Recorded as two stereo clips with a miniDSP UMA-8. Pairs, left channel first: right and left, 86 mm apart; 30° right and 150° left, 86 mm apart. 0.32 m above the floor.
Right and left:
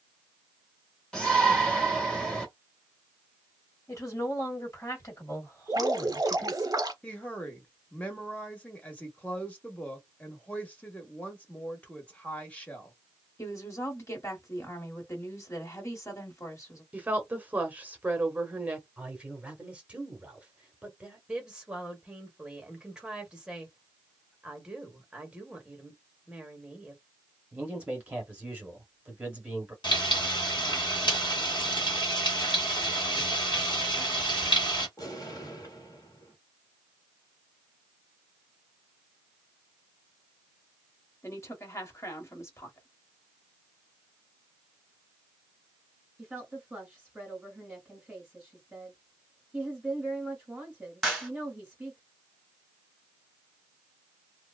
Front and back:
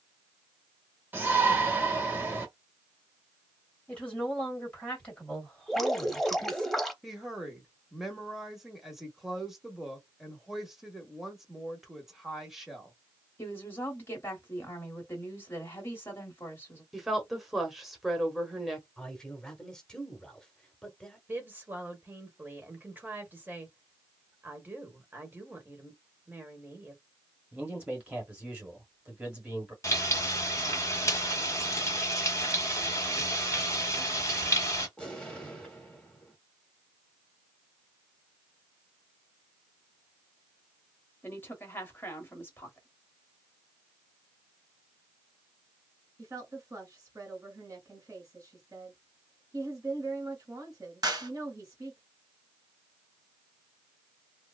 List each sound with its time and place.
1.1 s a shout: 165° right, 1.1 m
3.9 s a woman speaking: 95° right, 1.7 m
5.7 s dripping: 60° left, 0.6 m
7.0 s a woman speaking: 130° right, 1.0 m
13.4 s a woman speaking: 75° right, 1.1 m
16.9 s a woman speaking: 65° left, 0.8 m
19.0 s a man speaking: 40° left, 0.9 m
21.3 s a woman speaking: 155° left, 0.9 m
27.5 s a man speaking: 115° left, 0.9 m
29.8 s frying: 80° right, 1.1 m
35.0 s an explosion: 100° right, 1.2 m
41.2 s a woman speaking: 75° right, 1.1 m
46.2 s a woman speaking: 160° left, 1.5 m
51.0 s a clap: straight behind, 1.6 m